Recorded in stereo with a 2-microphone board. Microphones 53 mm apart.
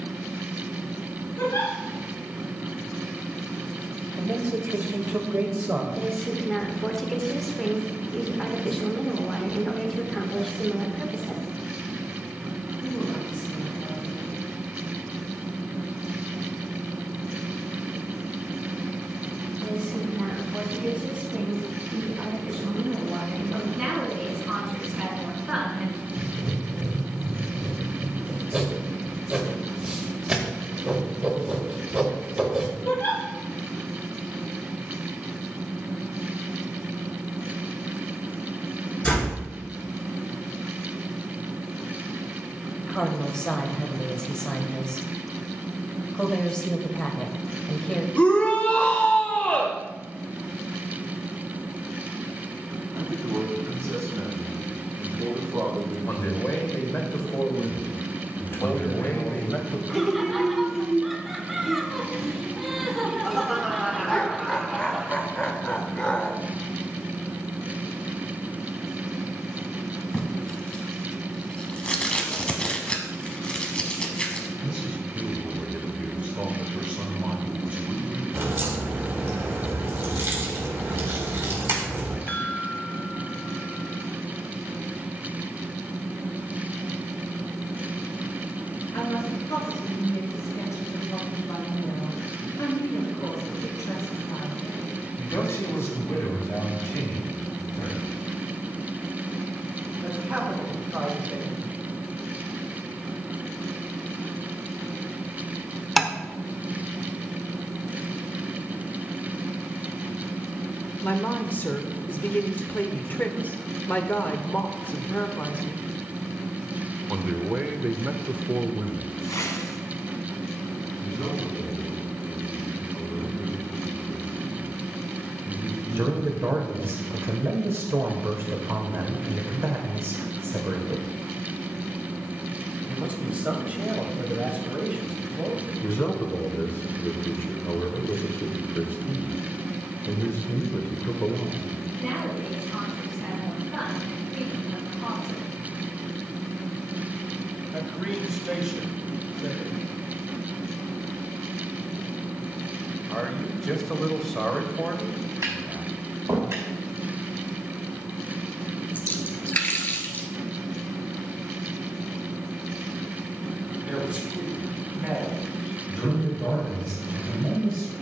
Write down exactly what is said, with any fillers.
Vanessa Tristan took great sorrow. It is to cannot afford to get to the springs, use artificial mineral water in order to accomplish similar purposes. You will not see It is to cannot afford to get to the springs, use artificial mineral water in order. Nowadays, haunters have more fun than Cardinal sighed heavily as he signed this. Colbert sealed the packet and carried... At the door, the princess met them and told her father that on their way they met the four women. And on their way they met the... Missus Gilroy, it appears, thought that her son Michael was rudely I must positively make this sketch of the photographed by Leo. I mean, of course, the picturesque style. Eudoxia was the widow of Valentinian the third. That's capital, cried the baron. My mind, sir, is beginning to play me tricks. My guide mocks and terrifies me. On their way, they met the four women. During the darkness, a tremendous storm burst upon them, and the combatants separated. There must be some channel for their aspirations to flow. The result of all this to the preacher, however, was a certain prestige, and his humility took a line. Nowadays, haunters have more fun than freedom from the haunted. At Green Station, say. Are you just a little sorry for me? There was food, metal. During the darkness, a tremendous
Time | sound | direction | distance
1.4 | a giggle | 80° left | 5 m
4.2 | a man speaking | 35° right (ahead or behind) | 2.0 m
6.0 | a woman speaking | 5° left (ahead or behind) | 1.4 m
12.8 | a woman speaking | 40° left (ahead or behind) | 5.5 m
19.6 | a woman speaking | 25° right (ahead or behind) | 3.5 m
23.8 | a woman speaking | 20° right (ahead or behind) | 4 m
26.2 | writing | 20° right (ahead or behind) | 1.8 m
32.9 | a giggle | 45° left (ahead or behind) | 5.5 m
39.0 | a door slam | 30° left (ahead or behind) | 5.5 m
42.8 | a woman speaking | 15° left (ahead or behind) | 1.6 m
48.1 | a shout | 30° left (ahead or behind) | 1.5 m
52.9 | a man speaking | 65° right (ahead or behind) | 4 m
56.1 | a man speaking | 50° left (ahead or behind) | 2 m
58.6 | a man speaking | 45° left (ahead or behind) | 1.6 m
59.9 | laughter | 5° right (ahead or behind) | 1.2 m
64.1 | laughter | 20° left (ahead or behind) | 1.5 m
70.1 | tape being pulled | 20° left (ahead or behind) | 1.4 m
74.6 | a man speaking | 25° right (ahead or behind) | 1.3 m
78.3 | a crack | 50° right (ahead or behind) | 2.5 m
82.3 | a chime | 40° left (ahead or behind) | 1.3 m
88.9 | a woman speaking | 75° left (ahead or behind) | 4 m
95.2 | a man speaking | 65° left (ahead or behind) | 3.5 m
100.0 | a man speaking | 25° right (ahead or behind) | 4.5 m
106.0 | tapping | 5° right (ahead or behind) | 1.0 m
111.0 | a woman speaking | 35° left (ahead or behind) | 1.0 m
117.1 | a man speaking | 30° right (ahead or behind) | 0.8 m
119.2 | a whoosh | 90° left | 1.1 m
121.0 | a man speaking | 70° left (ahead or behind) | 3.5 m
125.9 | a man speaking | 50° right (ahead or behind) | 1.4 m
132.9 | a man speaking | 30° right (ahead or behind) | 1.7 m
135.8 | a man speaking | 45° left (ahead or behind) | 1.3 m
142.0 | a woman speaking | 5° right (ahead or behind) | 4.5 m
147.7 | a man speaking | 10° right (ahead or behind) | 1.8 m
153.1 | a man speaking | 10° left (ahead or behind) | 1.5 m
155.4 | tapping | 65° right (ahead or behind) | 3.5 m
158.9 | a splash | 40° left (ahead or behind) | 1.3 m
163.9 | a man speaking | 25° right (ahead or behind) | 3 m
165.9 | a man speaking | 30° left (ahead or behind) | 5.5 m